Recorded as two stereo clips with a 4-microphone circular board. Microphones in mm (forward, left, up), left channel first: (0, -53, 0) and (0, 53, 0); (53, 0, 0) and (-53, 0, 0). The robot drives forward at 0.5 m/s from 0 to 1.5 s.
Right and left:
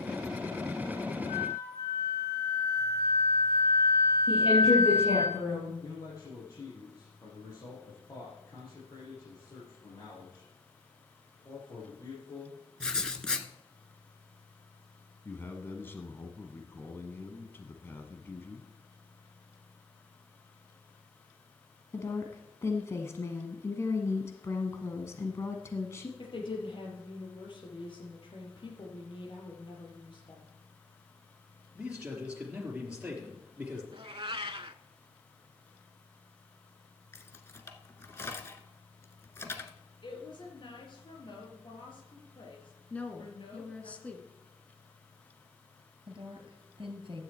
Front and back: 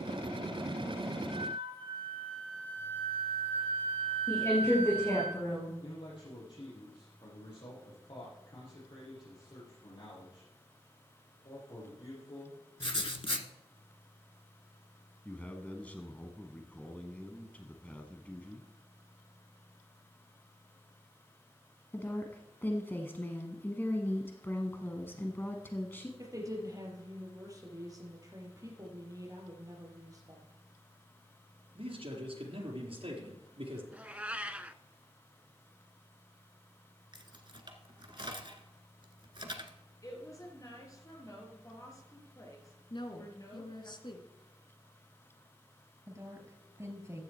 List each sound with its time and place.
1.3 s a flute: 145° right, 2.5 m
4.3 s a woman speaking: 65° right, 5 m
5.8 s a man speaking: 35° right, 6 m
12.8 s writing: 10° right, 1.2 m
15.2 s a man speaking: 55° right, 1.1 m
21.9 s a woman speaking: 55° right, 1.2 m
26.2 s a woman speaking: 125° right, 4.5 m
31.8 s a man speaking: 170° left, 4 m
33.9 s a cat meowing: 105° left, 0.6 m
37.1 s keys jangling: 150° right, 1.4 m
40.0 s a woman speaking: 55° right, 4 m
42.9 s a woman speaking: 15° right, 2.0 m
46.1 s a woman speaking: 120° left, 3 m